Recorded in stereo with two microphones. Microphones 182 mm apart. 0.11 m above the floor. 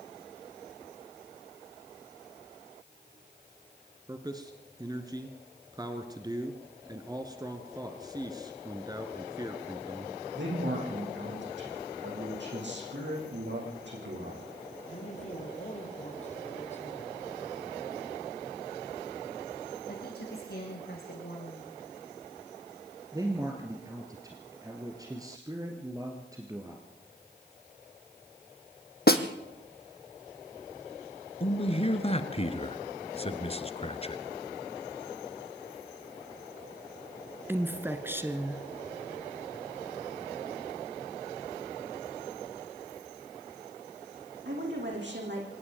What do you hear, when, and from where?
4.1 s a man speaking: 20° right (ahead or behind), 1.4 m
10.3 s a man speaking: 75° right (ahead or behind), 7 m
14.9 s a man speaking: 35° left (ahead or behind), 4 m
19.9 s a woman speaking: 55° left (ahead or behind), 6 m
23.1 s a man speaking: 20° right (ahead or behind), 2 m
29.1 s a snare drum: 60° left (ahead or behind), 1.4 m
31.4 s a man speaking: 35° left (ahead or behind), 1.4 m
37.5 s a woman speaking: 10° right (ahead or behind), 1.2 m
44.5 s a woman speaking: 80° right, 6 m